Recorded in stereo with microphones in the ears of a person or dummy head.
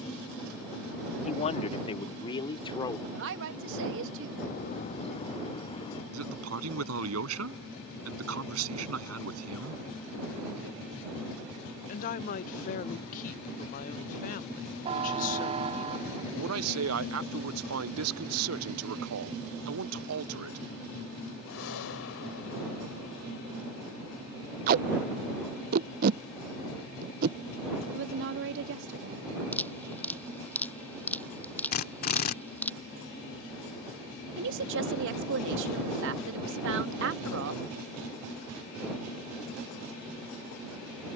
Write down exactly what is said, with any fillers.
He wondered if they would really throw him. My right to say is to... Is it the parting with Alyosha? And the conversation I had with him? And I might fairly keep for my own family, which is so neat. What I say I afterwards find disconcerting to recall. I want to alter it. It was inaugurated yesterday. Can you suggest any explanation of the fact that it was found after all?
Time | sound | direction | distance
1.2 | a man speaking | 40° left (ahead or behind) | ?
3.1 | a woman speaking | 70° right (ahead or behind) | ?
4.4 | footsteps | 40° left (ahead or behind) | ?
6.1 | a man speaking | 85° right | ?
11.9 | a woman speaking | 40° left (ahead or behind) | ?
14.8 | a buzzer | 35° right (ahead or behind) | ?
16.3 | a man speaking | 85° right | ?
21.4 | a whoosh | 75° left (ahead or behind) | ?
24.7 | tape being pulled | 50° right (ahead or behind) | ?
27.9 | a woman speaking | 65° right (ahead or behind) | ?
29.5 | dripping | 10° left (ahead or behind) | ?
31.7 | a drill | 50° left (ahead or behind) | ?
34.4 | a woman speaking | 65° right (ahead or behind) | ?